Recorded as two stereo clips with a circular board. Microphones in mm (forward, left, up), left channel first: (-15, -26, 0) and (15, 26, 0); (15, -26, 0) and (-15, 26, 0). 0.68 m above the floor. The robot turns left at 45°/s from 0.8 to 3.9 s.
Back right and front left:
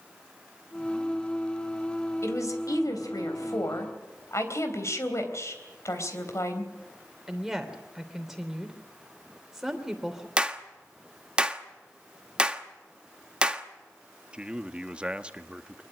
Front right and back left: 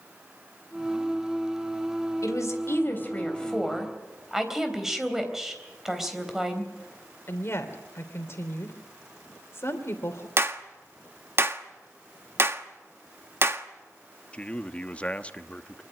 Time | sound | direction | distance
2.2 | a woman speaking | 80° right | 3.5 m
7.3 | a woman speaking | 20° right | 3 m
10.4 | a clap | 125° left | 1.0 m
14.3 | a man speaking | 5° right | 0.8 m